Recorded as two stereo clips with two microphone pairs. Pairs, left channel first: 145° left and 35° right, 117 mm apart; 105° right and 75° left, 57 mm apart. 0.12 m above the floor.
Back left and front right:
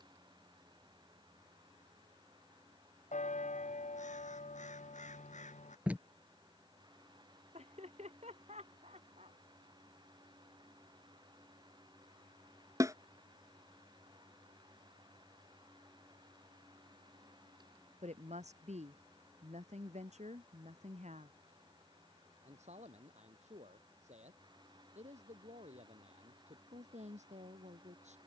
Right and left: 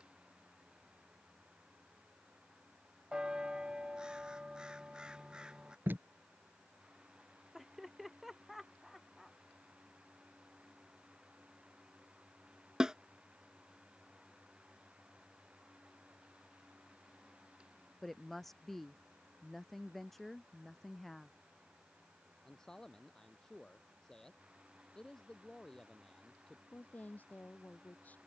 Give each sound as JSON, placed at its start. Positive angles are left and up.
{"t": 3.1, "sound": "a bell", "azimuth_deg": 150}
{"t": 5.9, "sound": "tape being pulled", "azimuth_deg": 40}
{"t": 7.5, "sound": "laughter", "azimuth_deg": -10}
{"t": 12.8, "sound": "a snare drum", "azimuth_deg": 5}
{"t": 18.0, "sound": "a woman speaking", "azimuth_deg": -20}
{"t": 22.4, "sound": "a man speaking", "azimuth_deg": -25}
{"t": 26.7, "sound": "a woman speaking", "azimuth_deg": -45}